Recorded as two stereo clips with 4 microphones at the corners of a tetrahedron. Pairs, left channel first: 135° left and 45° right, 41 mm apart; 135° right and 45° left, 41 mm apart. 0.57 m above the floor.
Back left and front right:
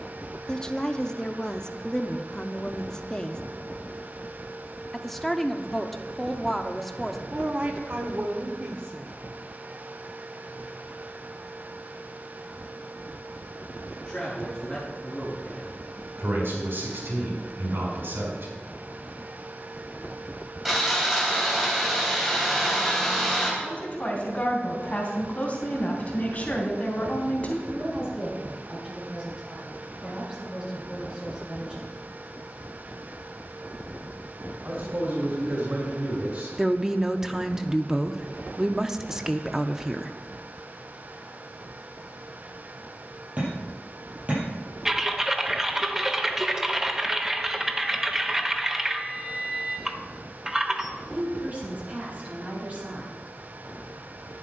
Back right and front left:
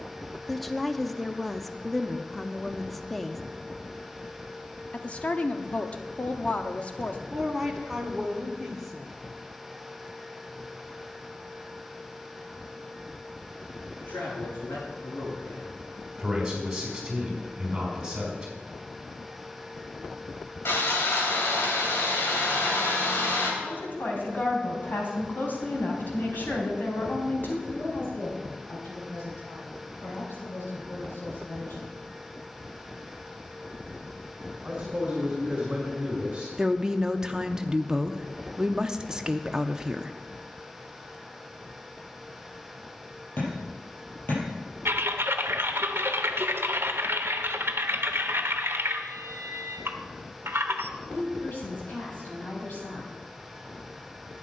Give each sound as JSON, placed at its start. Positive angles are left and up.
{"t": 0.5, "sound": "a woman speaking", "azimuth_deg": 140, "distance_m": 0.6}
{"t": 4.9, "sound": "a woman speaking", "azimuth_deg": -145, "distance_m": 0.8}
{"t": 7.3, "sound": "a woman speaking", "azimuth_deg": -40, "distance_m": 1.3}
{"t": 14.0, "sound": "a man speaking", "azimuth_deg": -150, "distance_m": 5.5}
{"t": 16.2, "sound": "a man speaking", "azimuth_deg": -30, "distance_m": 5.5}
{"t": 20.6, "sound": "sawing", "azimuth_deg": -130, "distance_m": 3.0}
{"t": 23.6, "sound": "a woman speaking", "azimuth_deg": -170, "distance_m": 3.5}
{"t": 27.7, "sound": "a woman speaking", "azimuth_deg": -115, "distance_m": 5.0}
{"t": 34.6, "sound": "a man speaking", "azimuth_deg": -15, "distance_m": 2.5}
{"t": 36.6, "sound": "a woman speaking", "azimuth_deg": 10, "distance_m": 0.6}
{"t": 43.4, "sound": "hammering", "azimuth_deg": -95, "distance_m": 5.0}
{"t": 44.9, "sound": "typing on a keyboard", "azimuth_deg": 30, "distance_m": 0.8}
{"t": 51.1, "sound": "a woman speaking", "azimuth_deg": -95, "distance_m": 5.0}